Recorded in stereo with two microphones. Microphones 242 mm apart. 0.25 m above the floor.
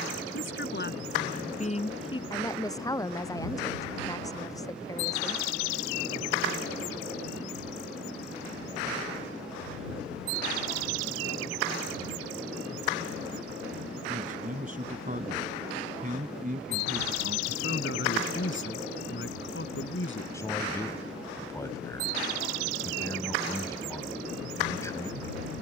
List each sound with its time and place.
0.3 s a woman speaking: 50° left (ahead or behind); by 2.2 s 20° left (ahead or behind)
2.3 s a woman speaking: 15° left (ahead or behind)
14.1 s a man speaking: 35° right (ahead or behind)
17.5 s a man speaking: 55° left (ahead or behind)
20.3 s a man speaking: 10° left (ahead or behind)